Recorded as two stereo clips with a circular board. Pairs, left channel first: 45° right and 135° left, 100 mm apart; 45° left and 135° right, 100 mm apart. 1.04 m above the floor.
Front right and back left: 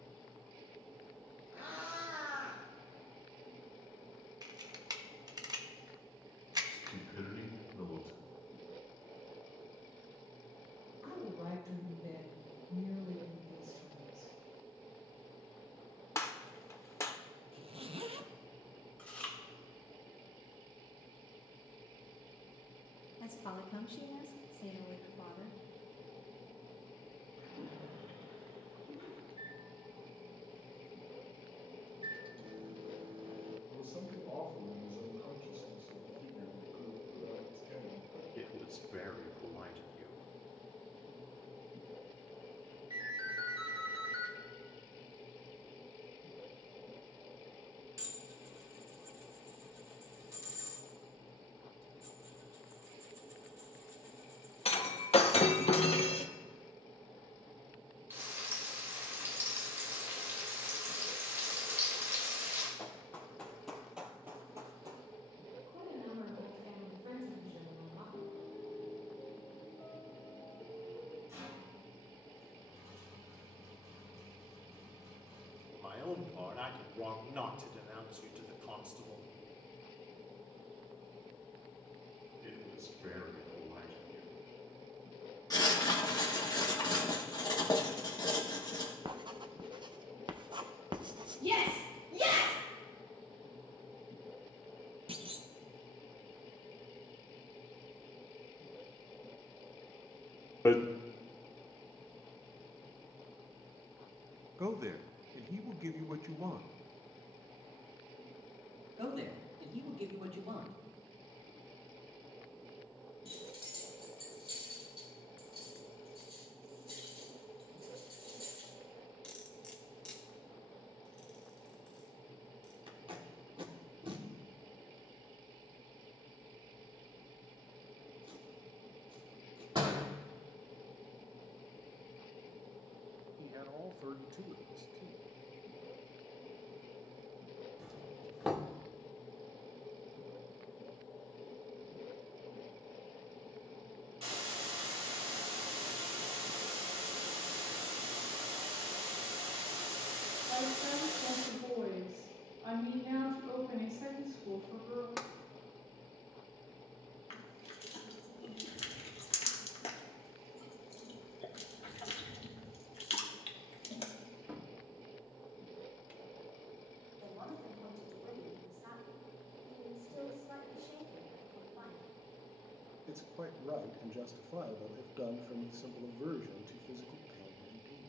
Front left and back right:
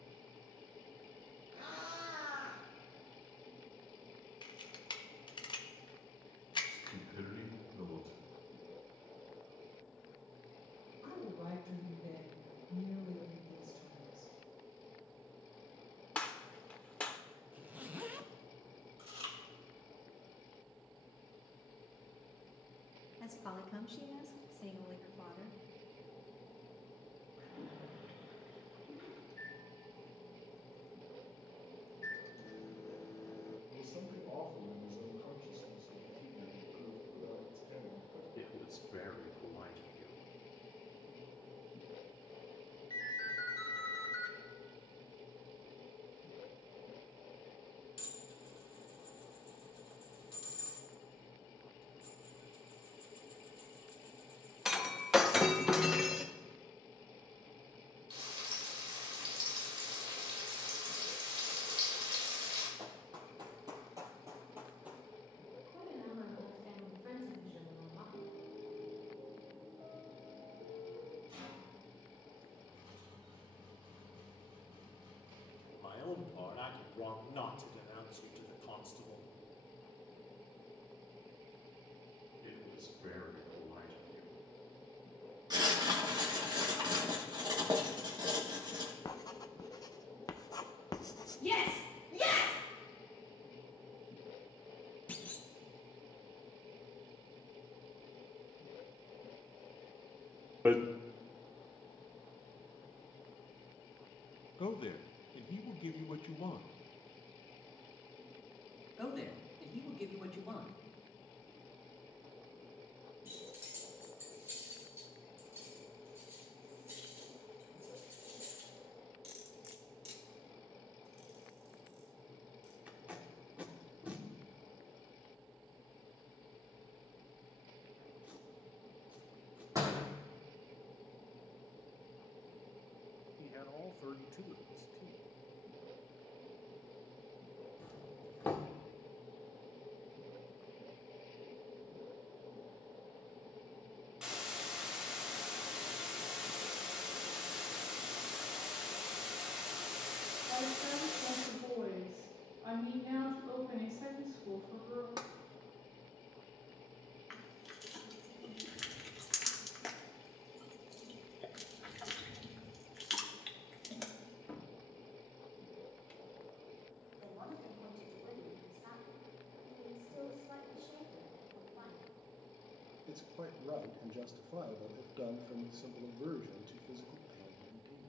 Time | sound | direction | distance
1.5 | a cat meowing | 160° right | 4 m
4.4 | a camera shutter | 85° left | 0.7 m
6.7 | a man speaking | 115° right | 3.5 m
11.0 | a woman speaking | 175° right | 4 m
16.1 | a gunshot | 20° right | 0.7 m
17.5 | a zipper | 150° left | 0.5 m
19.0 | chewing | 120° right | 1.6 m
23.2 | a woman speaking | 40° right | 0.9 m
27.4 | a splash | 150° left | 4.5 m
29.3 | a microwave | 105° left | 0.6 m
33.7 | a man speaking | 155° right | 4 m
38.4 | a man speaking | 30° left | 0.9 m
42.9 | a ringtone | 90° left | 1.6 m
48.0 | dishes clattering | 75° left | 2.5 m
54.6 | breaking glass | 50° right | 0.7 m
58.1 | frying | 160° right | 2 m
62.8 | running footsteps | 110° right | 1.7 m
65.7 | a woman speaking | 155° left | 3 m
68.1 | a piano | 130° right | 3 m
71.3 | a rattle | 165° right | 3.5 m
75.7 | a man speaking | 55° left | 1.4 m
82.4 | a man speaking | 170° right | 4.5 m
85.5 | writing | 95° right | 1.2 m
89.0 | writing | 95° left | 0.5 m
91.4 | a shout | 125° left | 2 m
95.1 | a clunk | 120° left | 0.6 m
100.7 | hammering | 80° right | 0.7 m
104.6 | a man speaking | 75° left | 0.7 m
109.0 | a man speaking | 135° left | 1.9 m
113.2 | keys jangling | 160° left | 3.5 m
119.2 | cutlery clinking | 125° right | 1.2 m
122.9 | tape being pulled | 155° left | 0.9 m
129.8 | a door slam | 170° left | 2.0 m
133.4 | a man speaking | 100° left | 0.5 m
137.8 | a doorbell | 60° left | 0.8 m
144.2 | a hiss | 145° left | 2 m
150.5 | a woman speaking | straight behind | 2.5 m
155.2 | tapping | 135° right | 0.8 m
157.3 | crushing | 45° right | 1.1 m
164.2 | a cupboard door | 95° left | 0.6 m
167.2 | a woman speaking | 170° right | 3.5 m
173.1 | a man speaking | 165° right | 0.8 m